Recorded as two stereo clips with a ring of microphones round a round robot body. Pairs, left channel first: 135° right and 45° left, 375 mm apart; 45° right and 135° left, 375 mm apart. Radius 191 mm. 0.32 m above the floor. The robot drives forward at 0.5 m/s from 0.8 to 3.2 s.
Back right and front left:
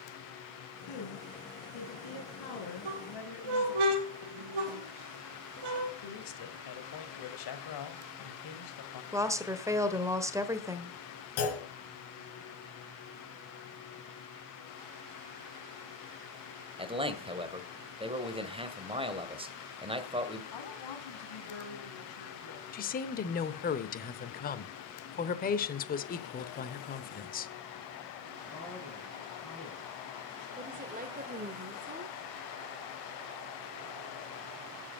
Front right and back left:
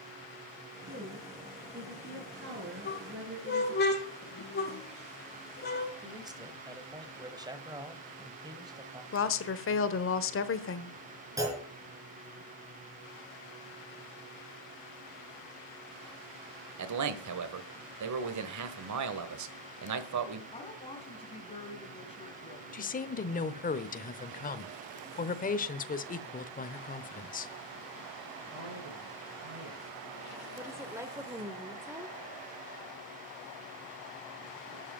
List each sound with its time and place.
0.9 s a woman speaking: 160° right, 3.5 m; by 3.9 s 165° right, 4.5 m
2.9 s a squeak: 20° left, 2 m
6.0 s a man speaking: 145° right, 1.9 m
9.1 s a woman speaking: 30° right, 1.1 m
11.4 s a clunk: 145° right, 4 m
16.8 s a man speaking: 115° left, 1.6 m
20.5 s a woman speaking: 120° right, 2.5 m
22.7 s a woman speaking: 90° right, 0.9 m
28.5 s a man speaking: 140° left, 6.5 m
30.6 s a woman speaking: 65° left, 1.0 m